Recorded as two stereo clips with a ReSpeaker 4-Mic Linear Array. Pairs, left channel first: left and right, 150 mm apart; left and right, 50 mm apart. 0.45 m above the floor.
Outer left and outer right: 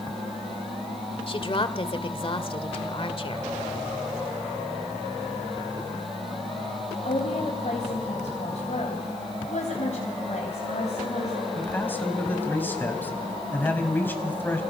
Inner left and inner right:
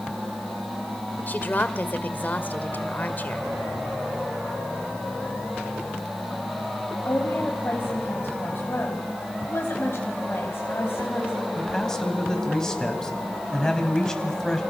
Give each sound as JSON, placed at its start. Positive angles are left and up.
{"t": 1.3, "sound": "a woman speaking", "side_deg": 40, "distance_m": 1.6}
{"t": 7.0, "sound": "a woman speaking", "side_deg": 55, "distance_m": 3.5}
{"t": 11.6, "sound": "a man speaking", "side_deg": 15, "distance_m": 3.5}